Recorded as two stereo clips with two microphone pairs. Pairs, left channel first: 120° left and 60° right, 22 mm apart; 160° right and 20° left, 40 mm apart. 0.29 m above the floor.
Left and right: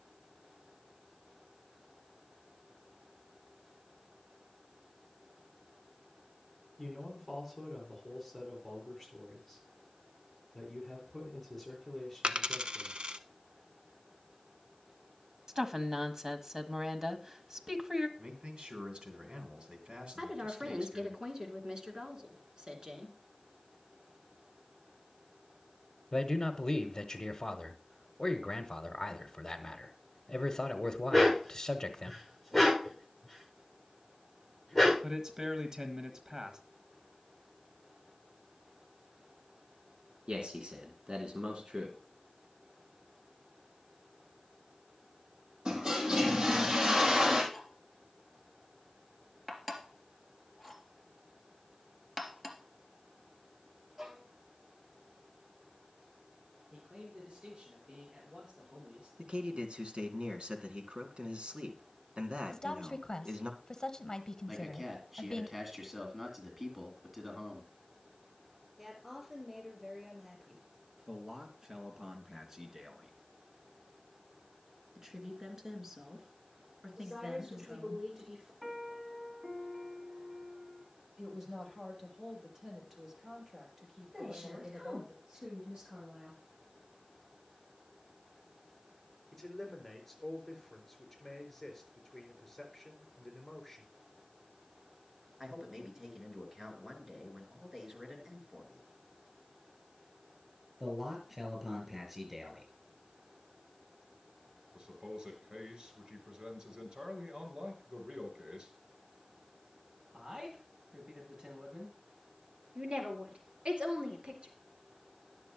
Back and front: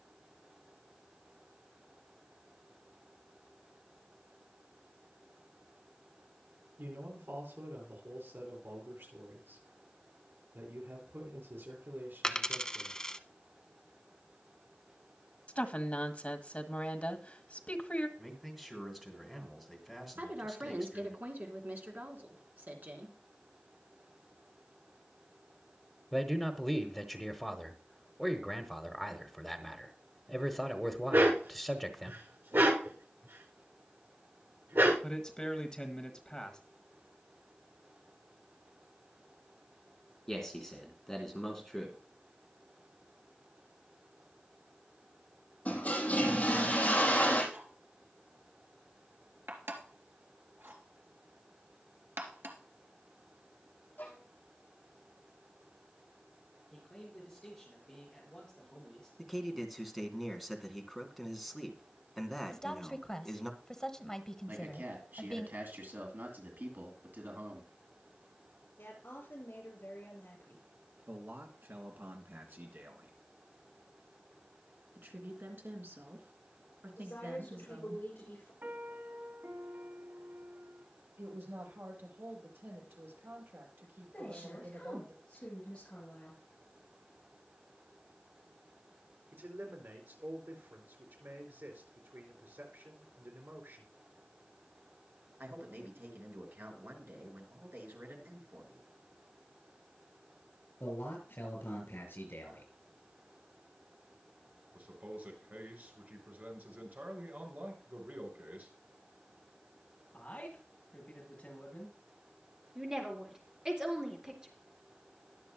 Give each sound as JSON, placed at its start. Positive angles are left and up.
{"t": 6.8, "sound": "a man speaking", "azimuth_deg": 25, "distance_m": 8.5}
{"t": 12.2, "sound": "a dropped coin", "azimuth_deg": -90, "distance_m": 0.8}
{"t": 15.5, "sound": "a woman speaking", "azimuth_deg": -115, "distance_m": 1.6}
{"t": 18.2, "sound": "a man speaking", "azimuth_deg": -70, "distance_m": 3.0}
{"t": 20.2, "sound": "a woman speaking", "azimuth_deg": -15, "distance_m": 3.5}
{"t": 26.1, "sound": "a man speaking", "azimuth_deg": 110, "distance_m": 1.2}
{"t": 31.1, "sound": "a dog barking", "azimuth_deg": 25, "distance_m": 9.0}
{"t": 35.0, "sound": "a man speaking", "azimuth_deg": -100, "distance_m": 1.5}
{"t": 40.3, "sound": "a man speaking", "azimuth_deg": -80, "distance_m": 3.0}
{"t": 45.6, "sound": "a toilet flushing", "azimuth_deg": -110, "distance_m": 4.5}
{"t": 47.5, "sound": "cutlery clinking", "azimuth_deg": 20, "distance_m": 3.0}
{"t": 54.0, "sound": "a violin", "azimuth_deg": -130, "distance_m": 9.0}
{"t": 56.7, "sound": "a man speaking", "azimuth_deg": -95, "distance_m": 5.0}
{"t": 59.2, "sound": "a man speaking", "azimuth_deg": -70, "distance_m": 2.5}
{"t": 62.5, "sound": "a woman speaking", "azimuth_deg": 135, "distance_m": 1.2}
{"t": 64.5, "sound": "a man speaking", "azimuth_deg": 20, "distance_m": 2.5}
{"t": 68.8, "sound": "a woman speaking", "azimuth_deg": -145, "distance_m": 5.5}
{"t": 71.1, "sound": "a man speaking", "azimuth_deg": 0, "distance_m": 3.0}
{"t": 75.0, "sound": "a woman speaking", "azimuth_deg": 5, "distance_m": 3.5}
{"t": 77.0, "sound": "a woman speaking", "azimuth_deg": -130, "distance_m": 5.5}
{"t": 78.6, "sound": "a piano", "azimuth_deg": 20, "distance_m": 2.5}
{"t": 81.2, "sound": "a woman speaking", "azimuth_deg": 5, "distance_m": 6.5}
{"t": 84.1, "sound": "a woman speaking", "azimuth_deg": -105, "distance_m": 6.5}
{"t": 89.3, "sound": "a man speaking", "azimuth_deg": 35, "distance_m": 4.0}
{"t": 95.4, "sound": "a man speaking", "azimuth_deg": 0, "distance_m": 4.5}
{"t": 100.8, "sound": "a man speaking", "azimuth_deg": -140, "distance_m": 7.0}
{"t": 104.7, "sound": "a man speaking", "azimuth_deg": -20, "distance_m": 5.0}
{"t": 110.1, "sound": "a man speaking", "azimuth_deg": -100, "distance_m": 8.0}
{"t": 112.8, "sound": "a woman speaking", "azimuth_deg": -50, "distance_m": 4.5}